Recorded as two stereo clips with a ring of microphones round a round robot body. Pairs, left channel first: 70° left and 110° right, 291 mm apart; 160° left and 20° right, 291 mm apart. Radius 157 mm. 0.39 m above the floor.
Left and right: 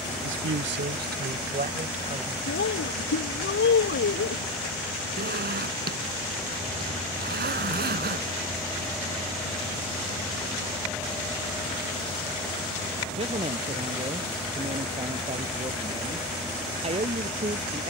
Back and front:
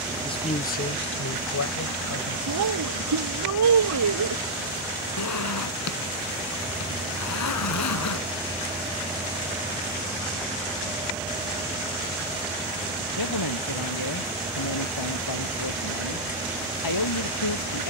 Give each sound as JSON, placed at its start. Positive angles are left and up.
{"t": 0.2, "sound": "a man speaking", "azimuth_deg": -135}
{"t": 2.5, "sound": "a woman speaking", "azimuth_deg": 15}
{"t": 5.2, "sound": "a zipper", "azimuth_deg": -170}
{"t": 13.2, "sound": "a man speaking", "azimuth_deg": 175}